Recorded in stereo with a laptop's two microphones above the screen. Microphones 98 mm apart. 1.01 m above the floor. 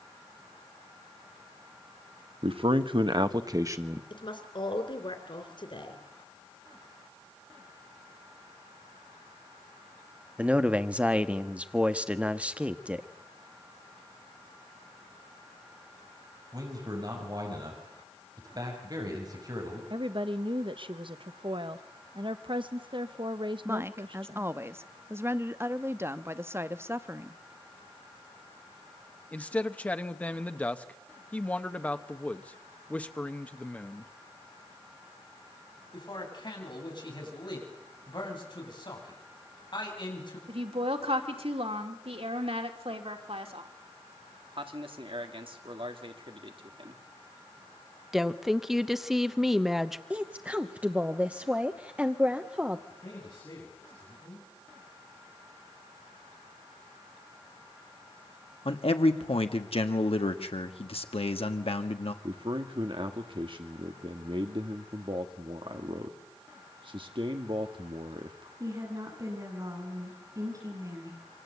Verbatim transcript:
Referring to an application. It must all be worked off today. The note of anxiety in his voice did not escape Dick. Wings were not wide enough. Its back very insecure. Everybody knew that she was a trefoil, and her presence therefore raised no question. Mike, as always, was rendered utterly dumb by the sight of suffering. Instead of chatting with them in the dusk, he wandered about the woods, whispering to the moon. Before a candle which he has lit burns to the socket, I aim to... If you boil coffee too long, the aromatic flavor flies off. Haughtiness and arrogance were largely attributed to him. Don't think you deceive me, Madge. It's comfortable this way, and Grandfather... On every point of general literature, he displays unbounded knowledge. Referring to an application that had been made to him from Baltimore, I wrote, "Sustain Baltimore if..." We had not been there long when in came Mary.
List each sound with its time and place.
2.4 s a man speaking: 65° right (ahead or behind), 1.2 m; by 4.0 s 25° right (ahead or behind), 1.0 m
4.1 s a woman speaking: 55° left (ahead or behind), 3.5 m
10.4 s a man speaking: 10° right (ahead or behind), 1.4 m
16.5 s a man speaking: 40° right (ahead or behind), 6.5 m
19.9 s a woman speaking: 55° right (ahead or behind), 0.9 m
23.6 s a woman speaking: 25° right (ahead or behind), 1.1 m
29.3 s a man speaking: 15° left (ahead or behind), 0.9 m
35.9 s a man speaking: 50° left (ahead or behind), 8.5 m
40.5 s a woman speaking: 75° right (ahead or behind), 3 m
44.6 s a man speaking: 60° right (ahead or behind), 2.5 m
48.1 s a woman speaking: 5° right (ahead or behind), 0.7 m
50.1 s a woman speaking: 15° right (ahead or behind), 0.9 m
52.9 s a man speaking: 40° left (ahead or behind), 9.5 m
58.6 s a man speaking: 75° left (ahead or behind), 1.6 m
62.2 s a man speaking: 55° right (ahead or behind), 1.8 m
68.6 s a woman speaking: 35° right (ahead or behind), 9.5 m